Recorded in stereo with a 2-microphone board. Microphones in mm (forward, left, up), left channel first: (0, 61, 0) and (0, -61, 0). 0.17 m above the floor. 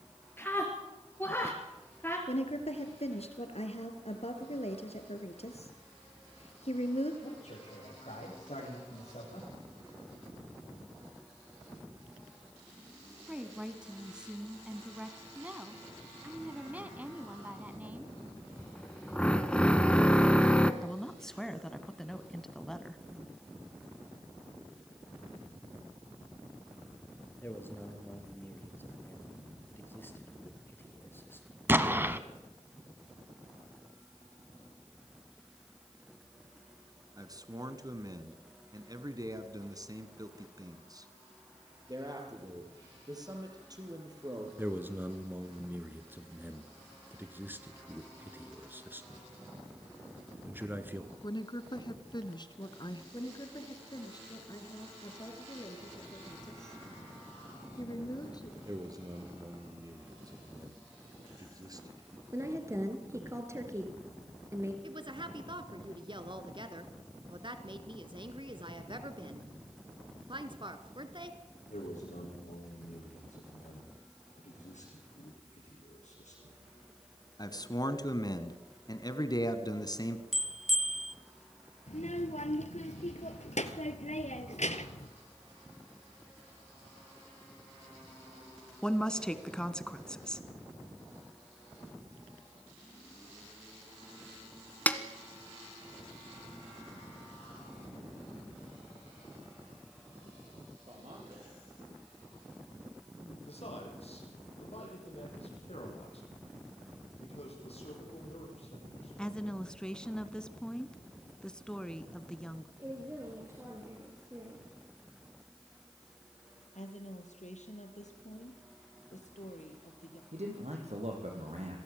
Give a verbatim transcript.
When Agrippa had finished what I have above related at Aretas, he removed... I cried, starting from the sofa. Pray write to me soon and direct. No, I never met anyone by that name. I will not swear that I put the note into the letter. There was none among the myriads of men that existed with pity assistance. I've sworn to amend, and every day I've done the same filthy things. Thereafter, the summit to and fro. There was none among the myriads of men that existed who would pity or assist me. When should I feel? When Agrippa had finished what I when Agrippa had finished what I had above related at Aretas, he removed. There was none among the myriads of men that existed. When I had done, he called Turkey and made. It was a happy thought for you to yell all together, but that made me as angry as I have ever been. Fine sparks, weren't they? There was none among the myriads of men that existed who would pity or assist me. I've sworn to amend, and every day I've done the same. No one, because peacocks don't lay eggs. One must take the consequences. As an illustration of this point, the story of the young. It is really extraordinary experience. As an illustration of this point, the story of the young. He didn't like the look of Moran.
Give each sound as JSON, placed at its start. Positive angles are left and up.
{"t": 0.4, "sound": "a scream", "side_deg": 15, "distance_m": 3.0}
{"t": 2.3, "sound": "a woman speaking", "side_deg": 60, "distance_m": 3.0}
{"t": 7.2, "sound": "a man speaking", "side_deg": 60, "distance_m": 9.5}
{"t": 13.3, "sound": "a woman speaking", "side_deg": -5, "distance_m": 1.2}
{"t": 15.3, "sound": "a woman speaking", "side_deg": -15, "distance_m": 1.5}
{"t": 18.6, "sound": "a drill", "side_deg": 10, "distance_m": 1.3}
{"t": 20.8, "sound": "a woman speaking", "side_deg": 5, "distance_m": 1.3}
{"t": 27.4, "sound": "a man speaking", "side_deg": 20, "distance_m": 3.5}
{"t": 31.7, "sound": "an explosion", "side_deg": -20, "distance_m": 1.3}
{"t": 37.2, "sound": "a man speaking", "side_deg": -30, "distance_m": 1.8}
{"t": 41.9, "sound": "a man speaking", "side_deg": -35, "distance_m": 5.0}
{"t": 44.6, "sound": "a man speaking", "side_deg": -15, "distance_m": 2.0}
{"t": 51.2, "sound": "a woman speaking", "side_deg": 40, "distance_m": 1.6}
{"t": 53.1, "sound": "a woman speaking", "side_deg": 35, "distance_m": 3.5}
{"t": 58.6, "sound": "a man speaking", "side_deg": -30, "distance_m": 3.0}
{"t": 62.3, "sound": "a woman speaking", "side_deg": -25, "distance_m": 3.5}
{"t": 64.8, "sound": "a woman speaking", "side_deg": -40, "distance_m": 2.0}
{"t": 71.7, "sound": "a man speaking", "side_deg": 80, "distance_m": 9.5}
{"t": 77.4, "sound": "a man speaking", "side_deg": 35, "distance_m": 1.6}
{"t": 80.3, "sound": "a bell", "side_deg": 0, "distance_m": 0.6}
{"t": 81.9, "sound": "a child speaking", "side_deg": 70, "distance_m": 2.0}
{"t": 88.8, "sound": "a woman speaking", "side_deg": 5, "distance_m": 1.6}
{"t": 94.9, "sound": "a snare drum", "side_deg": 15, "distance_m": 1.6}
{"t": 100.9, "sound": "a man speaking", "side_deg": -60, "distance_m": 10.0}
{"t": 103.4, "sound": "a man speaking", "side_deg": 55, "distance_m": 8.0}
{"t": 109.2, "sound": "a woman speaking", "side_deg": 5, "distance_m": 1.3}
{"t": 112.8, "sound": "a woman speaking", "side_deg": -20, "distance_m": 5.0}
{"t": 116.8, "sound": "a woman speaking", "side_deg": 75, "distance_m": 4.0}
{"t": 120.3, "sound": "a man speaking", "side_deg": -65, "distance_m": 6.5}